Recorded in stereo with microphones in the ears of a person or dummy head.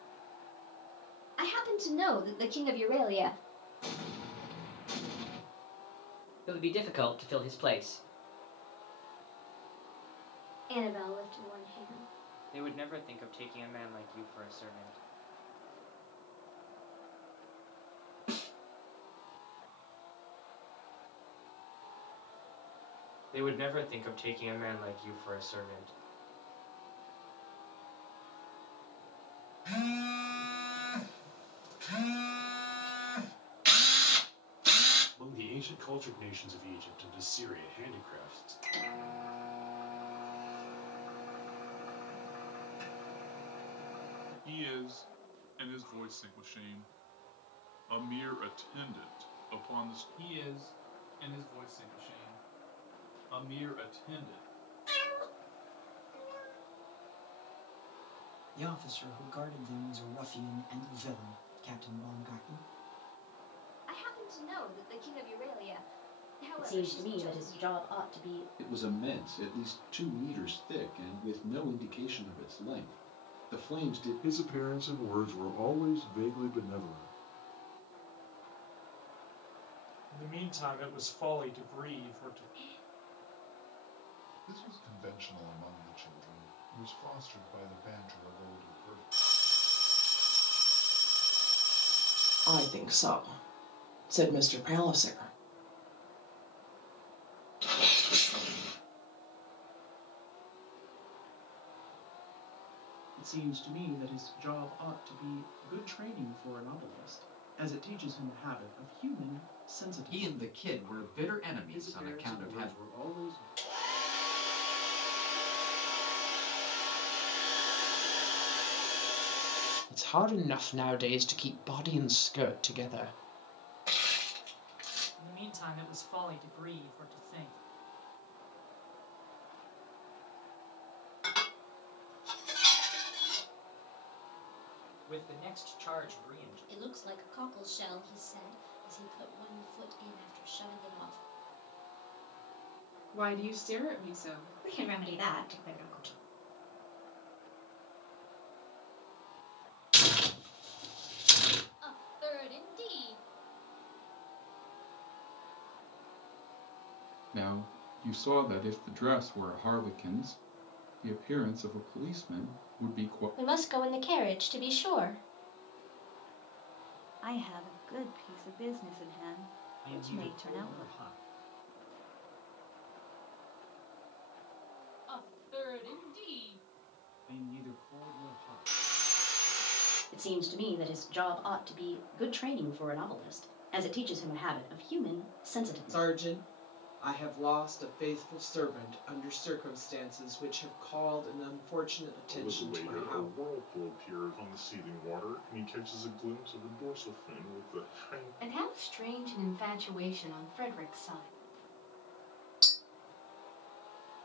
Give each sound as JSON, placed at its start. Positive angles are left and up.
{"t": 1.4, "sound": "a woman speaking", "side_deg": -65, "distance_m": 1.5}
{"t": 3.8, "sound": "an explosion", "side_deg": 0, "distance_m": 3.0}
{"t": 6.5, "sound": "a man speaking", "side_deg": 40, "distance_m": 0.8}
{"t": 10.7, "sound": "a woman speaking", "side_deg": -5, "distance_m": 1.6}
{"t": 12.5, "sound": "a man speaking", "side_deg": 5, "distance_m": 0.6}
{"t": 18.3, "sound": "a snare drum", "side_deg": -40, "distance_m": 0.7}
{"t": 23.3, "sound": "a man speaking", "side_deg": -10, "distance_m": 1.9}
{"t": 29.6, "sound": "a phone buzzing", "side_deg": -5, "distance_m": 2.5}
{"t": 33.6, "sound": "a drill", "side_deg": -55, "distance_m": 1.0}
{"t": 35.1, "sound": "a man speaking", "side_deg": -20, "distance_m": 1.6}
{"t": 38.6, "sound": "a microwave", "side_deg": -50, "distance_m": 1.6}
{"t": 44.5, "sound": "a man speaking", "side_deg": -65, "distance_m": 0.5}
{"t": 50.2, "sound": "a man speaking", "side_deg": 35, "distance_m": 1.4}
{"t": 54.9, "sound": "a cat meowing", "side_deg": 5, "distance_m": 2.5}
{"t": 58.5, "sound": "a man speaking", "side_deg": -15, "distance_m": 2.0}
{"t": 63.9, "sound": "a woman speaking", "side_deg": 5, "distance_m": 2.0}
{"t": 66.6, "sound": "a woman speaking", "side_deg": 35, "distance_m": 0.9}
{"t": 68.6, "sound": "a man speaking", "side_deg": 25, "distance_m": 2.5}
{"t": 74.2, "sound": "a man speaking", "side_deg": 30, "distance_m": 1.7}
{"t": 80.1, "sound": "a man speaking", "side_deg": 15, "distance_m": 1.7}
{"t": 82.5, "sound": "whispering", "side_deg": 15, "distance_m": 1.8}
{"t": 84.5, "sound": "a man speaking", "side_deg": -55, "distance_m": 1.2}
{"t": 89.1, "sound": "a bell", "side_deg": 5, "distance_m": 2.0}
{"t": 92.5, "sound": "a woman speaking", "side_deg": -25, "distance_m": 0.9}
{"t": 97.6, "sound": "a sneeze", "side_deg": 10, "distance_m": 2.5}
{"t": 103.2, "sound": "a woman speaking", "side_deg": -80, "distance_m": 0.9}
{"t": 110.1, "sound": "a man speaking", "side_deg": 0, "distance_m": 3.0}
{"t": 111.7, "sound": "a man speaking", "side_deg": 10, "distance_m": 2.0}
{"t": 113.6, "sound": "a hair dryer", "side_deg": 20, "distance_m": 2.5}
{"t": 119.9, "sound": "a woman speaking", "side_deg": 30, "distance_m": 0.7}
{"t": 123.9, "sound": "crushing", "side_deg": -15, "distance_m": 0.7}
{"t": 125.2, "sound": "a man speaking", "side_deg": -70, "distance_m": 0.9}
{"t": 131.2, "sound": "dishes clattering", "side_deg": 0, "distance_m": 2.0}
{"t": 135.1, "sound": "a man speaking", "side_deg": 15, "distance_m": 2.5}
{"t": 136.7, "sound": "a woman speaking", "side_deg": -60, "distance_m": 1.6}
{"t": 143.1, "sound": "a woman speaking", "side_deg": 5, "distance_m": 2.5}
{"t": 144.6, "sound": "a woman speaking", "side_deg": 25, "distance_m": 1.3}
{"t": 149.9, "sound": "tearing paper", "side_deg": -10, "distance_m": 1.0}
{"t": 151.8, "sound": "a woman speaking", "side_deg": 5, "distance_m": 1.0}
{"t": 157.3, "sound": "a man speaking", "side_deg": -55, "distance_m": 0.8}
{"t": 163.4, "sound": "a woman speaking", "side_deg": 30, "distance_m": 0.8}
{"t": 167.2, "sound": "a woman speaking", "side_deg": -5, "distance_m": 0.5}
{"t": 169.8, "sound": "a man speaking", "side_deg": -10, "distance_m": 2.5}
{"t": 175.1, "sound": "a woman speaking", "side_deg": 5, "distance_m": 3.0}
{"t": 177.3, "sound": "a man speaking", "side_deg": -15, "distance_m": 2.0}
{"t": 178.7, "sound": "sawing", "side_deg": -50, "distance_m": 0.5}
{"t": 180.1, "sound": "a woman speaking", "side_deg": -5, "distance_m": 1.4}
{"t": 185.9, "sound": "a woman speaking", "side_deg": 15, "distance_m": 1.9}
{"t": 192.3, "sound": "a man speaking", "side_deg": -5, "distance_m": 1.9}
{"t": 198.4, "sound": "a woman speaking", "side_deg": -10, "distance_m": 2.5}
{"t": 202.6, "sound": "tapping", "side_deg": -25, "distance_m": 0.8}